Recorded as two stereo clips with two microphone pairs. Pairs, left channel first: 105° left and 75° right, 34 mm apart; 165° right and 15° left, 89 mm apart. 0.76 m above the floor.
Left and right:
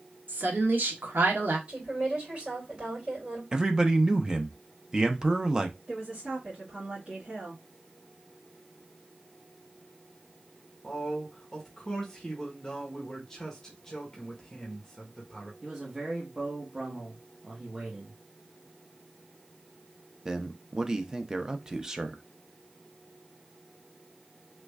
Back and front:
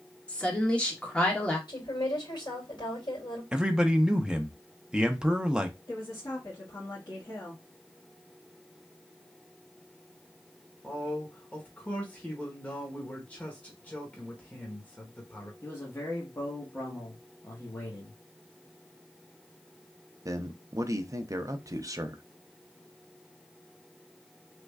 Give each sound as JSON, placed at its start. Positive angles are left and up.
{"t": 0.3, "sound": "a woman speaking", "azimuth_deg": -90, "distance_m": 1.2}
{"t": 1.7, "sound": "a woman speaking", "azimuth_deg": -135, "distance_m": 2.5}
{"t": 3.5, "sound": "a man speaking", "azimuth_deg": -60, "distance_m": 0.5}
{"t": 5.9, "sound": "a woman speaking", "azimuth_deg": -135, "distance_m": 1.6}
{"t": 10.8, "sound": "a man speaking", "azimuth_deg": 155, "distance_m": 1.0}
{"t": 15.6, "sound": "a man speaking", "azimuth_deg": -135, "distance_m": 1.0}
{"t": 20.2, "sound": "a man speaking", "azimuth_deg": -10, "distance_m": 0.5}